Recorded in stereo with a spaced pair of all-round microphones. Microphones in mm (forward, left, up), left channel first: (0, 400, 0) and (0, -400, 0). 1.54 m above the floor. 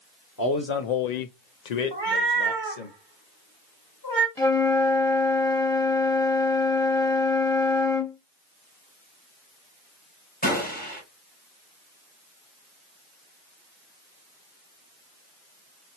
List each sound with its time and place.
0.4 s a man speaking: 25° left (ahead or behind), 0.5 m; by 2.9 s 45° left (ahead or behind), 1.4 m
1.9 s a cat meowing: 25° left (ahead or behind), 1.5 m
4.4 s a flute: 5° left (ahead or behind), 0.6 m
10.4 s a gunshot: 10° left (ahead or behind), 4.5 m